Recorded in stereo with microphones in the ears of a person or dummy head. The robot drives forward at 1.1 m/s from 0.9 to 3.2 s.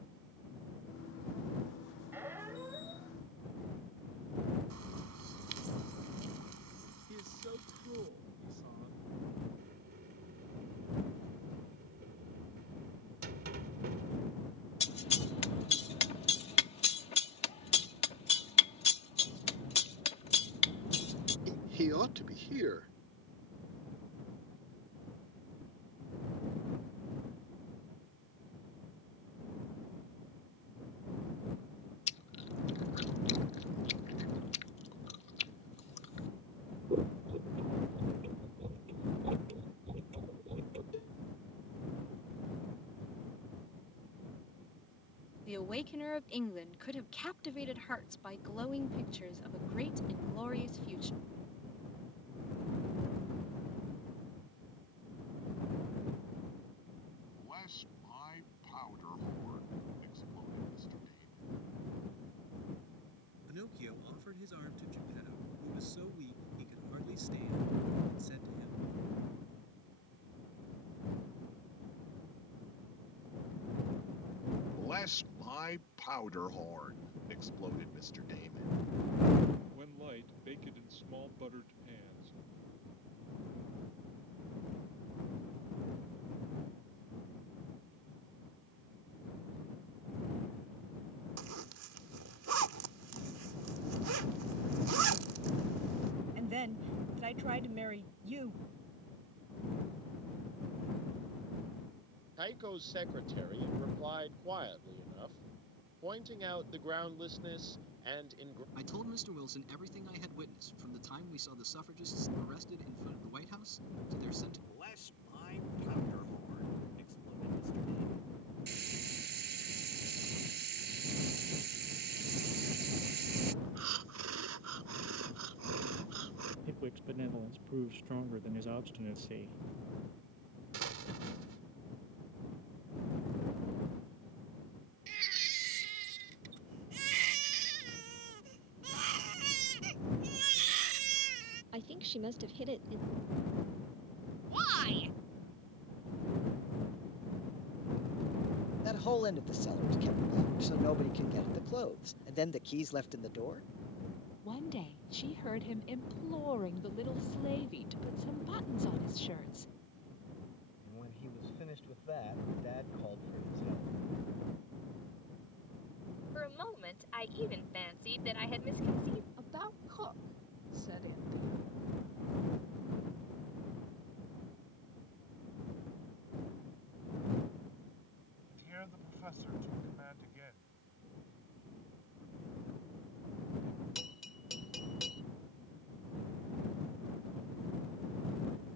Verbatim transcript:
He is so cruel, he sobbed. He ought to be here. The Awakener of England could have captivated hearts by glowing pictures of a great and glorious future. Bless my powder horn, exploded Mister Bean. Pinocchio offered his arm to Geppetto, who was so weak he could hardly stand, and said to him, Bless my powder horn, exploded Mister Damon. When light, bake it in small buttered pans. And then, did I try to marry you? Tycho's secretary replied quietly enough, pointing out the groundlessness and ingr- I told Mister Wilson everything I had witnessed, from the time we saw the suffragists arrested in front of the White House to their sent to bless my powder horn, exploded Mister Damon. Pickwick's benevolence proved stronger than his obstinacy. I think she must have hit it in... Why? That whole end of the cellar is kept locked so nobody can get at the clothes. And then the keys left in the door? One day, she heard him imploring the little slavey to put some buttons on his shirts. And when he was finished with that, Dad called for his help. For a moment, I even fancied that I had misconceived about Cook, said Anthony. And here the professor took command again.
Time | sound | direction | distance
2.1 | a squeak | 10° right (ahead or behind) | ?
4.7 | a bird | 80° right | ?
7.1 | a man speaking | 65° right (ahead or behind) | ?
9.6 | a sliding door | 50° right (ahead or behind) | ?
14.8 | scissors | 30° left (ahead or behind) | ?
21.5 | a man speaking | 65° right (ahead or behind) | ?
32.1 | chewing | 35° left (ahead or behind) | ?
36.9 | scissors | 35° right (ahead or behind) | ?
40.9 | a cowbell | 50° left (ahead or behind) | ?
45.5 | a woman speaking | 5° left (ahead or behind) | ?
57.4 | a man speaking | 20° left (ahead or behind) | ?
63.5 | a man speaking | 85° right | ?
74.8 | a man speaking | 15° left (ahead or behind) | ?
79.7 | a man speaking | 40° right (ahead or behind) | ?
91.4 | a zipper | 85° right | ?
96.4 | a woman speaking | 35° right (ahead or behind) | ?
102.4 | a man speaking | 25° right (ahead or behind) | ?
108.8 | a man speaking | 80° right | ?
114.7 | a man speaking | 50° left (ahead or behind) | ?
118.7 | frying | 55° right (ahead or behind) | ?
123.6 | breathing | 80° right | ?
126.7 | a man speaking | 45° right (ahead or behind) | ?
130.7 | an explosion | 70° right (ahead or behind) | ?
135.1 | a baby crying | 40° right (ahead or behind) | ?
141.7 | a woman speaking | 30° right (ahead or behind) | ?
144.5 | a shout | 75° right (ahead or behind) | ?
148.8 | a man speaking | 25° left (ahead or behind) | ?
154.4 | a woman speaking | 25° left (ahead or behind) | ?
160.8 | a man speaking | 35° left (ahead or behind) | ?
166.3 | a woman speaking | 10° left (ahead or behind) | ?
169.4 | a woman speaking | 25° right (ahead or behind) | ?
178.5 | a man speaking | 10° right (ahead or behind) | ?
183.9 | a bell | 5° right (ahead or behind) | ?